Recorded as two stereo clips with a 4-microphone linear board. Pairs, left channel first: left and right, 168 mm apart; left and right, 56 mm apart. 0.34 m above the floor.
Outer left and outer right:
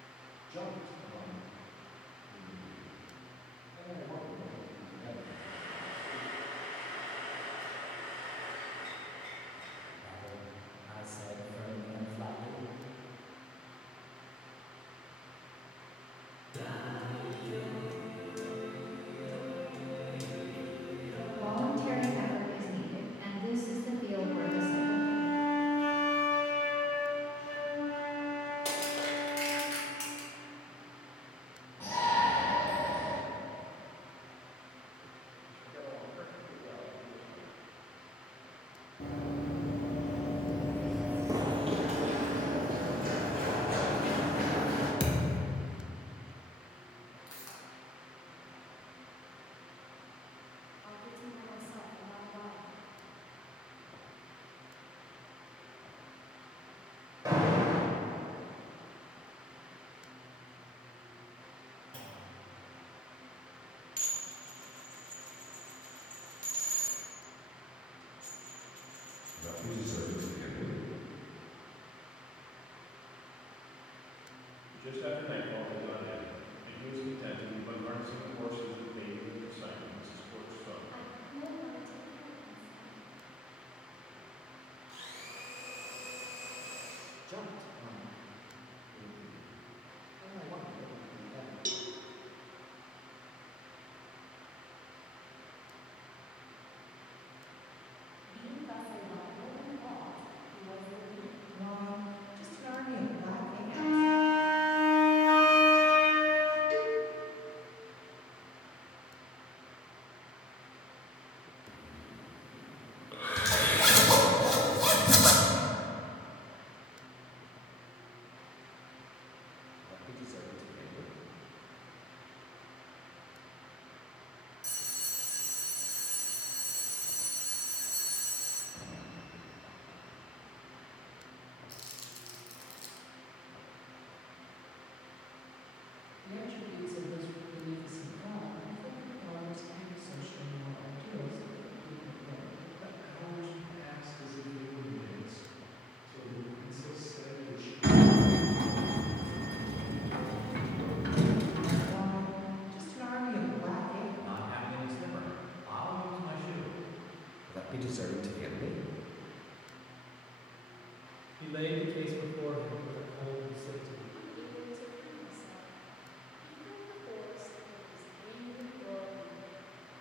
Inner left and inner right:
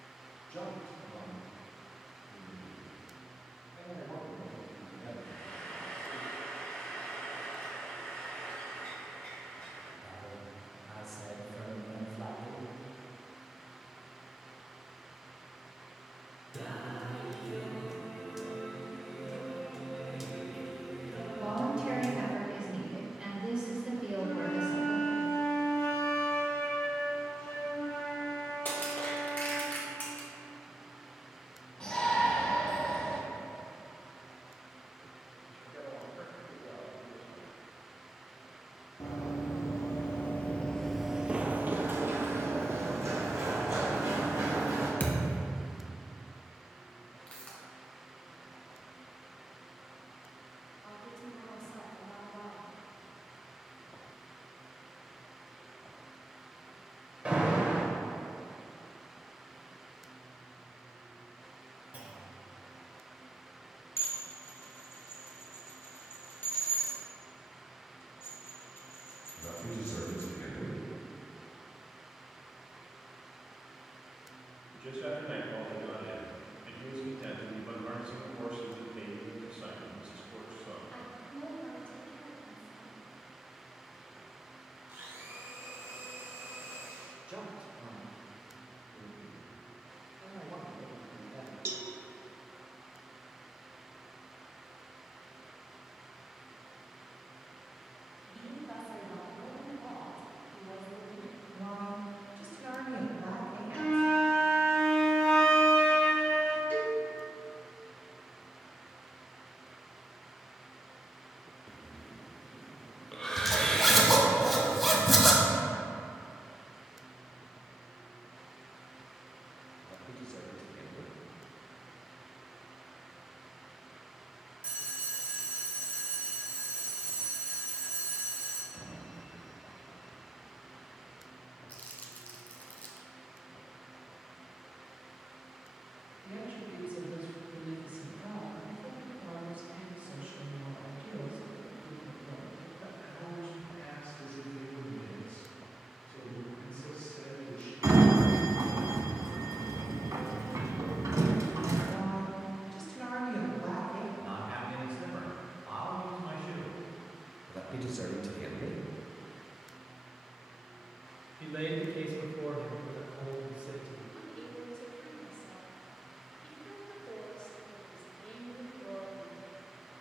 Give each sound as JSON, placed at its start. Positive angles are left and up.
{"t": 0.5, "sound": "a man speaking", "side_deg": 35, "distance_m": 1.5}
{"t": 5.2, "sound": "frying", "side_deg": 30, "distance_m": 1.6}
{"t": 10.0, "sound": "a man speaking", "side_deg": 5, "distance_m": 1.7}
{"t": 16.5, "sound": "singing", "side_deg": -5, "distance_m": 0.6}
{"t": 21.4, "sound": "a woman speaking", "side_deg": -20, "distance_m": 0.8}
{"t": 24.2, "sound": "a flute", "side_deg": 45, "distance_m": 1.5}
{"t": 28.6, "sound": "crushing", "side_deg": 40, "distance_m": 1.5}
{"t": 31.8, "sound": "a shout", "side_deg": 20, "distance_m": 2.0}
{"t": 35.5, "sound": "a man speaking", "side_deg": -5, "distance_m": 1.5}
{"t": 39.0, "sound": "running footsteps", "side_deg": 75, "distance_m": 1.0}
{"t": 45.0, "sound": "a thud", "side_deg": 30, "distance_m": 0.9}
{"t": 47.3, "sound": "a pop", "side_deg": 25, "distance_m": 1.6}
{"t": 50.8, "sound": "a woman speaking", "side_deg": 15, "distance_m": 1.2}
{"t": 57.2, "sound": "an alarm", "side_deg": -25, "distance_m": 1.1}
{"t": 61.9, "sound": "a clunk", "side_deg": -35, "distance_m": 0.9}
{"t": 64.0, "sound": "dishes clattering", "side_deg": 50, "distance_m": 1.1}
{"t": 69.4, "sound": "a man speaking", "side_deg": 50, "distance_m": 1.6}
{"t": 74.7, "sound": "a man speaking", "side_deg": -20, "distance_m": 1.1}
{"t": 80.9, "sound": "a woman speaking", "side_deg": 25, "distance_m": 1.7}
{"t": 84.9, "sound": "a blender", "side_deg": -55, "distance_m": 1.7}
{"t": 87.3, "sound": "a man speaking", "side_deg": -25, "distance_m": 0.9}
{"t": 91.7, "sound": "a cowbell", "side_deg": -50, "distance_m": 0.5}
{"t": 98.3, "sound": "a woman speaking", "side_deg": 10, "distance_m": 1.6}
{"t": 101.5, "sound": "a woman speaking", "side_deg": -45, "distance_m": 1.4}
{"t": 103.7, "sound": "a flute", "side_deg": 20, "distance_m": 0.9}
{"t": 106.7, "sound": "a cowbell", "side_deg": 40, "distance_m": 1.5}
{"t": 111.7, "sound": "breathing", "side_deg": 10, "distance_m": 0.5}
{"t": 113.4, "sound": "a zipper", "side_deg": 0, "distance_m": 1.2}
{"t": 119.8, "sound": "a man speaking", "side_deg": 15, "distance_m": 0.9}
{"t": 124.6, "sound": "a bell", "side_deg": -20, "distance_m": 0.9}
{"t": 128.7, "sound": "a sliding door", "side_deg": 5, "distance_m": 0.5}
{"t": 131.7, "sound": "crumpling", "side_deg": 30, "distance_m": 0.9}
{"t": 136.2, "sound": "a woman speaking", "side_deg": -35, "distance_m": 1.7}
{"t": 142.8, "sound": "a man speaking", "side_deg": 30, "distance_m": 2.0}
{"t": 147.8, "sound": "a sliding door", "side_deg": -80, "distance_m": 0.5}
{"t": 151.8, "sound": "a woman speaking", "side_deg": 5, "distance_m": 1.4}
{"t": 154.2, "sound": "a man speaking", "side_deg": -30, "distance_m": 1.4}
{"t": 157.5, "sound": "a man speaking", "side_deg": 0, "distance_m": 0.9}
{"t": 161.4, "sound": "a man speaking", "side_deg": -25, "distance_m": 1.1}
{"t": 164.1, "sound": "a woman speaking", "side_deg": 20, "distance_m": 1.0}